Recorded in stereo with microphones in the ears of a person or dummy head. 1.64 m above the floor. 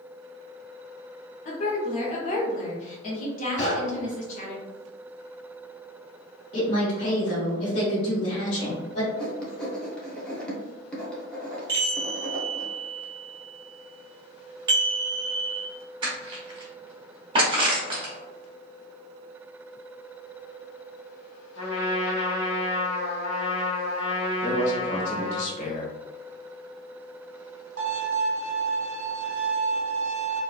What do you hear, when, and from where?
1.4 s a woman speaking: 45° left (ahead or behind), 0.8 m
3.6 s knocking: 40° left (ahead or behind), 1.4 m
6.5 s a woman speaking: 40° left (ahead or behind), 1.2 m
9.2 s writing: 5° left (ahead or behind), 0.8 m
11.7 s a chime: 15° right (ahead or behind), 1.4 m
16.0 s crushing: 30° right (ahead or behind), 0.7 m
21.6 s a trumpet: 80° left, 0.8 m
24.4 s a man speaking: 45° left (ahead or behind), 1.0 m
27.8 s a violin: 60° right (ahead or behind), 0.9 m